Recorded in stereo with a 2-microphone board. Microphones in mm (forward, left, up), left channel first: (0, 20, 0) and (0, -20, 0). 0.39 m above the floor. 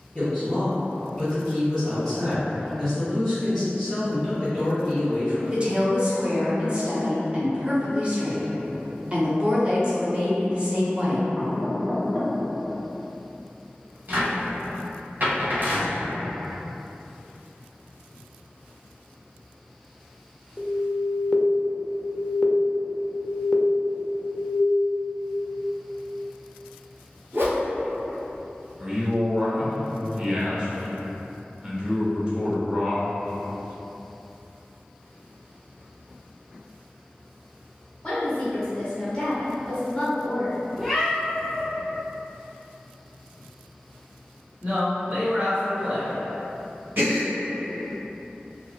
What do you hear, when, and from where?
0.1 s a woman speaking: centre (ahead or behind), 1.9 m
5.5 s a woman speaking: 25° right (ahead or behind), 0.9 m
11.3 s knocking: 25° left (ahead or behind), 1.2 m
14.1 s a cupboard door: 50° right (ahead or behind), 1.4 m
20.6 s an alarm: 25° left (ahead or behind), 0.5 m
27.3 s a whoosh: 70° right (ahead or behind), 1.2 m
28.8 s a man speaking: 25° right (ahead or behind), 0.8 m
38.0 s a woman speaking: 20° left (ahead or behind), 0.9 m
40.8 s a cat meowing: 5° left (ahead or behind), 1.2 m
44.6 s a man speaking: 20° right (ahead or behind), 0.9 m
47.0 s a gasp: 55° right (ahead or behind), 1.7 m